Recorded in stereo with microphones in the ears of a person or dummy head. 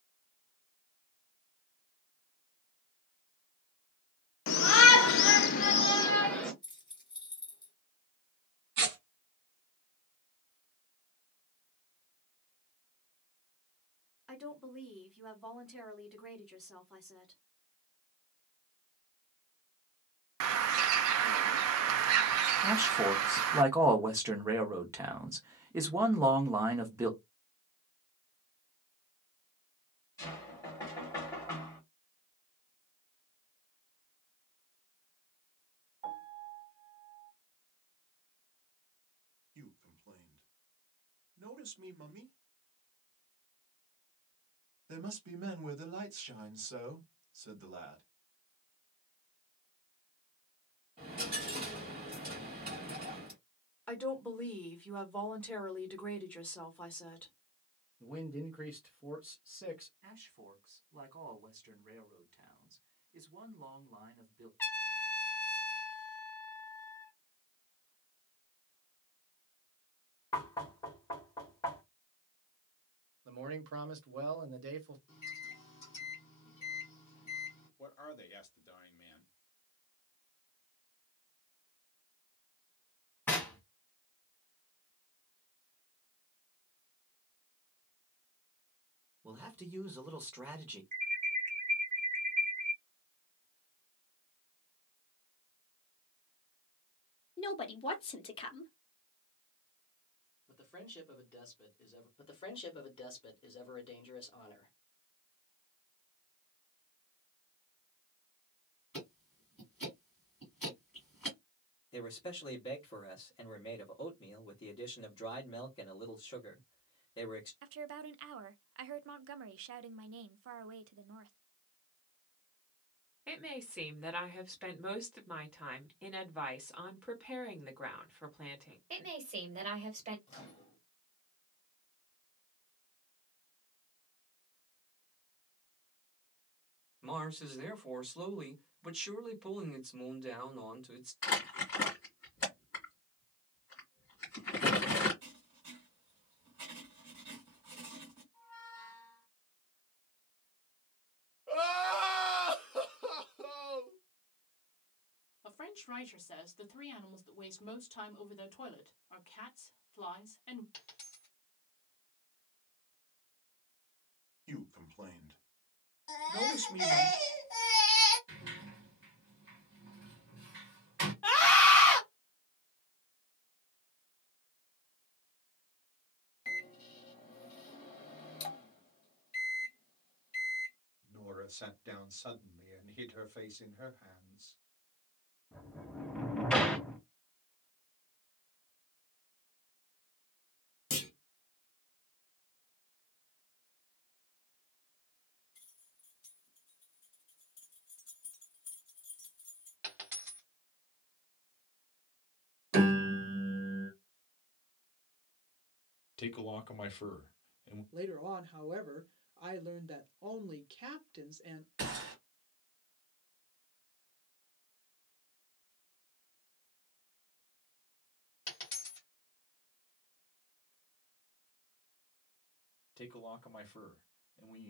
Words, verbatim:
I don't believe you have voluntarily degraded yourself, I said. Ash Forks, like all Western Railroad towns, is one long line of built... You complained. Notice me, Mummy? There must be men where the lights shine so, said the lad. I don't believe you have voluntarily degraded yourself, I said. The wind increased to force six. Ash Forks, like all Western Railroad towns, is one long line of built... The morning promised well, and the day full... What are they? Asked the dying man. We'll have to use a little strategy. Nobody wants him to come. But the friendship of a despot is ever but the friendship of a despot is ever a dangerous honor. They were specially baked for us and were made of oatmeal with the addition of dried milk and a little sugar. They were ex After about an hour, I heard Montgomery shouting my name far away to the north. It may seem that I have spent most of my time in advice on preparing the ground for planting. It may seem that I have spent... Mars is therefore slowly but surely pulling its moon down onto its... French writer says the three animals that waste most time over their toilet are cats, flies, and... You complained. Notice me, Mom. Nora sat down suddenly and hid her face in her hands. Take a lock of my fur. And later on, however, I learned that only captains and... Take a lock of my fur, and we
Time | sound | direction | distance
4.5 | a shout | 60° left (ahead or behind) | 0.8 m
6.6 | keys jangling | 10° right (ahead or behind) | 0.9 m
8.8 | tearing paper | 40° right (ahead or behind) | 1.6 m
14.3 | a woman speaking | centre (ahead or behind) | 0.9 m
20.4 | a bird | 75° right (ahead or behind) | 0.5 m
22.6 | a man speaking | 15° right (ahead or behind) | 0.7 m
30.2 | knocking | 10° left (ahead or behind) | 1.2 m
36.0 | a piano | 30° right (ahead or behind) | 1.8 m
39.5 | a man speaking | 60° right (ahead or behind) | 1.0 m
44.9 | a man speaking | 70° right (ahead or behind) | 1.0 m
51.0 | a dropped coin | 15° right (ahead or behind) | 1.1 m
53.9 | a woman speaking | 5° left (ahead or behind) | 1.0 m
58.0 | a man speaking | 10° right (ahead or behind) | 0.7 m
60.0 | a man speaking | 50° right (ahead or behind) | 1.3 m
64.6 | a trumpet | 15° left (ahead or behind) | 0.7 m
70.3 | knocking | 15° left (ahead or behind) | 1.1 m
73.2 | a man speaking | 65° right (ahead or behind) | 1.0 m
75.1 | a microwave | 35° left (ahead or behind) | 1.3 m
77.8 | a man speaking | 20° left (ahead or behind) | 0.8 m
83.3 | knocking | 10° left (ahead or behind) | 0.6 m
89.2 | a man speaking | 10° right (ahead or behind) | 0.8 m
90.9 | an alarm | 40° right (ahead or behind) | 1.6 m
97.4 | a woman speaking | 30° left (ahead or behind) | 0.7 m
100.5 | a man speaking | 10° left (ahead or behind) | 1.0 m
102.2 | a man speaking | 25° left (ahead or behind) | 1.0 m
108.9 | ticking | centre (ahead or behind) | 1.8 m
111.9 | a man speaking | 20° left (ahead or behind) | 0.8 m
117.6 | a woman speaking | 65° right (ahead or behind) | 0.5 m
123.3 | a woman speaking | 5° right (ahead or behind) | 0.8 m
128.9 | a woman speaking | 40° right (ahead or behind) | 1.3 m
130.3 | a microwave | 25° left (ahead or behind) | 1.3 m
137.0 | a man speaking | centre (ahead or behind) | 1.1 m
141.2 | crumpling | 30° left (ahead or behind) | 1.5 m
145.2 | writing | 30° right (ahead or behind) | 1.5 m
148.3 | a squeak | 15° left (ahead or behind) | 1.1 m
151.5 | crying | 5° right (ahead or behind) | 0.6 m
155.4 | a woman speaking | 25° left (ahead or behind) | 0.9 m
160.7 | a dropped coin | 25° left (ahead or behind) | 1.2 m
164.5 | a man speaking | 20° right (ahead or behind) | 1.1 m
166.1 | a baby crying | 35° left (ahead or behind) | 1.3 m
168.3 | a sliding door | 30° right (ahead or behind) | 1.4 m
171.2 | a scream | 10° left (ahead or behind) | 0.7 m
176.4 | a microwave | 40° left (ahead or behind) | 1.2 m
181.0 | a man speaking | 15° right (ahead or behind) | 1.2 m
185.5 | a sliding door | 5° left (ahead or behind) | 0.5 m
190.9 | a clunk | 30° left (ahead or behind) | 1.2 m
195.6 | keys jangling | 15° left (ahead or behind) | 0.7 m
199.8 | a dropped coin | 10° right (ahead or behind) | 1.0 m
202.7 | a piano | 50° right (ahead or behind) | 1.1 m
206.2 | a man speaking | 30° left (ahead or behind) | 0.9 m
207.9 | a woman speaking | 30° right (ahead or behind) | 0.7 m
211.8 | a gunshot | 45° right (ahead or behind) | 1.3 m
218.5 | a dropped coin | 20° left (ahead or behind) | 1.2 m
223.0 | a man speaking | 20° left (ahead or behind) | 0.8 m